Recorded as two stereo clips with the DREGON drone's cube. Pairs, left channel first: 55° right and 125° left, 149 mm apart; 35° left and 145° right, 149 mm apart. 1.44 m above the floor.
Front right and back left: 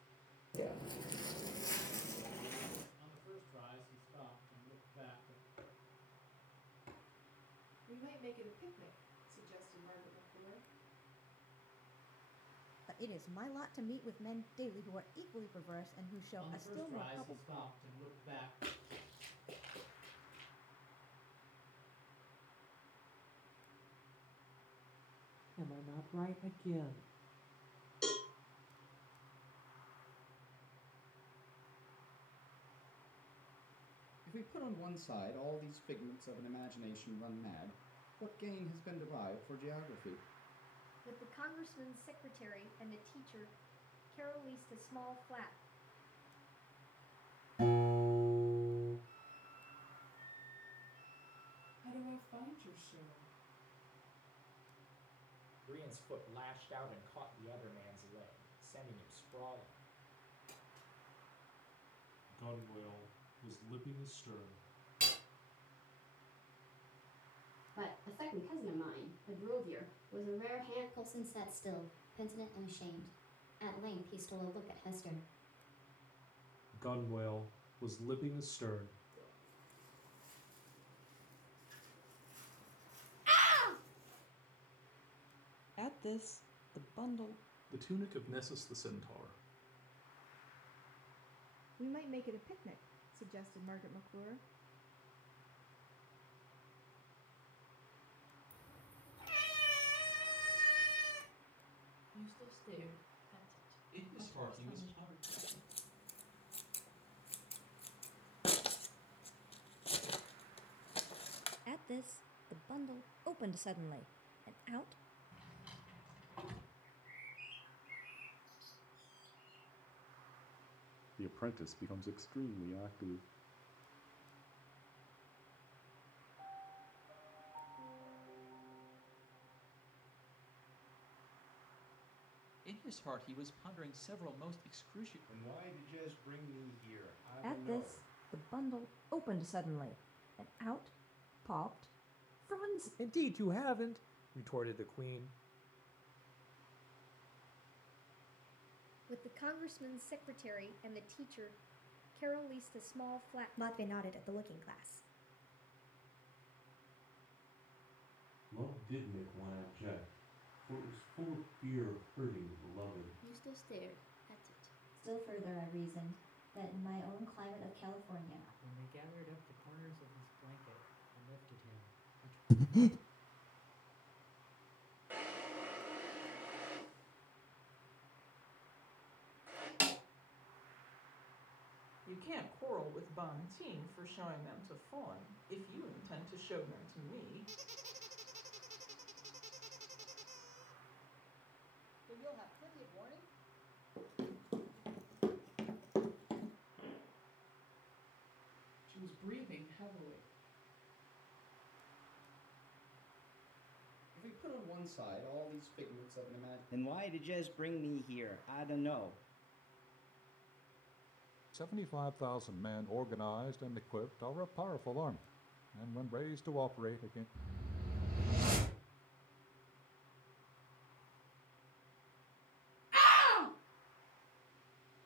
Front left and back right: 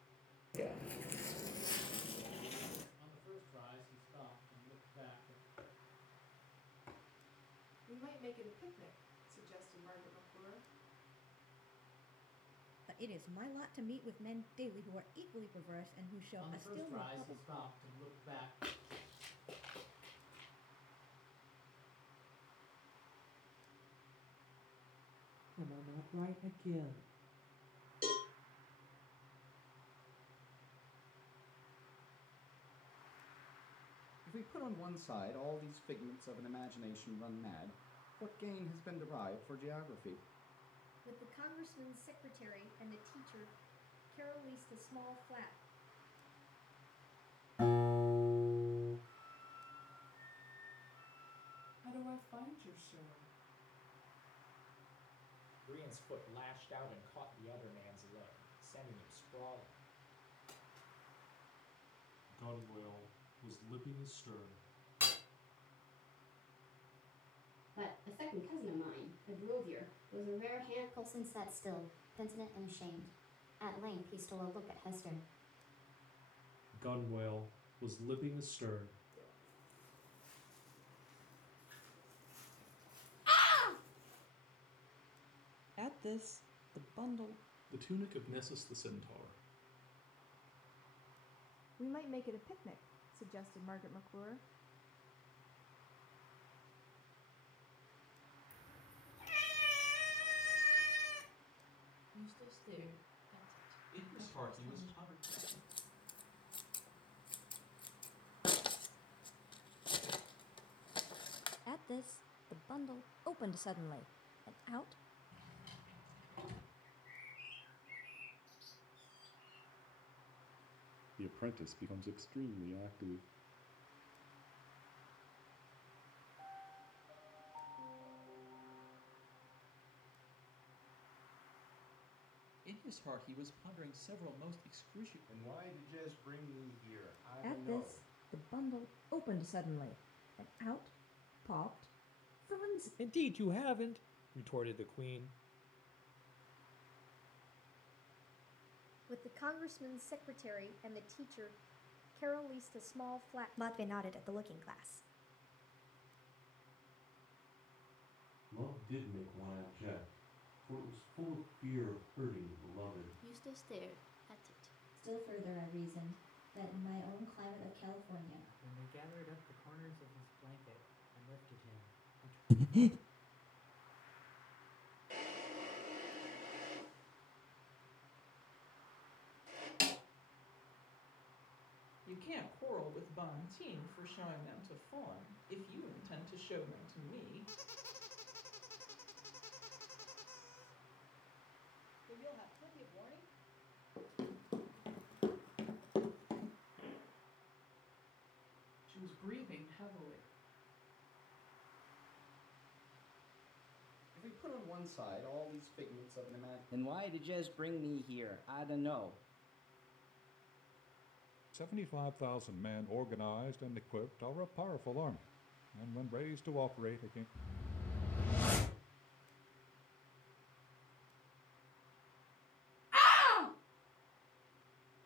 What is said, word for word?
Yeah. On the first rise, he stopped and looked back. We might make it a picnic, suggested Margaret McClure. But it is my lot to meet with men daily who are equally perverse and who show a still more rise, he stopped and looked back. Am I not right again? If we put on one side all these figments of an imagination run mad, what gain has been derived for geography? With the congressman's secretary and the teacher, Carol leased a small flat. How do I find you, Cheryl? Brien's foot lashed out and caught the other man's leg, sending him sprawling. Gunwale was lipping astern. But a second cousin of mine, a Drovier, was a rare hand. Coulson sat still, penitent and ashamed. At length he stole a look at Hester. Gunwale was lipping astern. Ah! At this, the bundle... The tunic of Nessus the Centaur. We might make it a picnic, suggested Margaret McClure. Eustace there. That's it. It was hard. It was hard. At this, the bundle opened suddenly, and out... The apprentice becomes extremely active. In his heart, he was pondering several most excruciating... And why did you just bring me here? I At don't this, know. The bundle opened suddenly, and out popped Franz. Indeed, you haven't, retorted the queen. With the congressman's secretary and the teacher, Carol leased a small flat. Matvey nodded at the looking glass. Love did make one abject, for it was full of fear of hurting the beloved. Eustace stared at it. Still further, I reasoned that in my own climate of California. When they gathered up the corners of his blanket and lifted him. You can't quarrel with Bonteen for showing them to Fawn, if you intend to show them to me. But you'll have plenty of warning. She was breathing heavily. If we put on one side all these figments of an imagination... Then why did you just bring me here? I don't know. seventy-five thousand men organized and equipped are a powerful army, and when raised to operate against... Ah!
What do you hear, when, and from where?
0.5 s footsteps: 55° right, 1.6 m; by 2.8 s 20° left, 2 m
3.0 s a man speaking: 160° left, 3.5 m
5.6 s chopping: 110° left, 4 m
7.9 s a woman speaking: 125° left, 7.5 m
12.9 s a woman speaking: 125° right, 0.7 m
16.4 s a man speaking: 150° left, 4.5 m
18.6 s running footsteps: 130° left, 6.5 m; by 20.5 s 105° left, 7 m
25.6 s a woman speaking: 135° right, 1.1 m
28.0 s a cowbell: 140° right, 5 m
34.3 s a man speaking: 40° right, 1.1 m
41.0 s a woman speaking: 135° right, 2 m
47.6 s a guitar: 140° left, 7.5 m
49.0 s a flute: 110° left, 8.5 m
51.8 s a woman speaking: 140° left, 8 m
55.7 s a man speaking: 75° left, 1.8 m
60.5 s crumpling: 120° left, 9 m
62.3 s a man speaking: 15° right, 4 m
65.0 s hammering: 140° left, 4 m
67.8 s a woman speaking: 175° right, 5.5 m
70.9 s a woman speaking: 70° right, 4 m
76.7 s a man speaking: 125° right, 1.3 m
79.1 s footsteps: 105° left, 5 m; by 84.3 s 170° left, 5 m
83.3 s a scream: 90° left, 1.5 m
85.8 s a woman speaking: 100° right, 0.8 m
87.7 s a man speaking: 170° right, 1.7 m
91.8 s a woman speaking: 110° left, 0.7 m
98.5 s a cat meowing: straight ahead, 3.5 m
102.1 s a woman speaking: 135° right, 6 m
103.9 s a man speaking: 110° left, 9 m
105.2 s scissors: 15° right, 0.7 m
111.7 s a woman speaking: 95° left, 0.5 m
115.3 s a drawer: 155° right, 5 m
116.8 s a bird: 115° left, 9.5 m
121.2 s a man speaking: 125° right, 0.9 m
126.4 s a piano: 160° left, 4 m
132.7 s a man speaking: 140° right, 1.3 m
135.3 s a man speaking: 150° left, 3.5 m
137.4 s a woman speaking: 35° left, 0.6 m
143.0 s a man speaking: 10° left, 0.5 m
149.1 s a woman speaking: 145° left, 0.9 m
153.6 s a woman speaking: 60° right, 1.2 m
158.5 s a man speaking: 170° left, 4 m
163.2 s a woman speaking: 55° right, 1.2 m
165.0 s a woman speaking: 165° right, 5 m
168.6 s a man speaking: 110° left, 2 m
172.5 s breathing: 110° right, 0.6 m
175.1 s a drawer: 160° right, 3 m
179.8 s a snare drum: 160° right, 1.7 m
182.1 s a woman speaking: 55° left, 3 m
187.5 s a squeak: 105° left, 0.8 m
192.1 s a woman speaking: 65° left, 3 m
194.0 s running footsteps: 100° left, 3 m; by 196.6 s 25° right, 2.5 m
196.8 s a pop: 10° right, 3 m
198.9 s a woman speaking: 130° left, 6 m
204.2 s a man speaking: 145° left, 3 m
206.7 s a man speaking: 90° right, 0.9 m
211.5 s a man speaking: 5° left, 0.6 m
217.3 s a whoosh: 110° left, 2.5 m
222.9 s a scream: 40° right, 2 m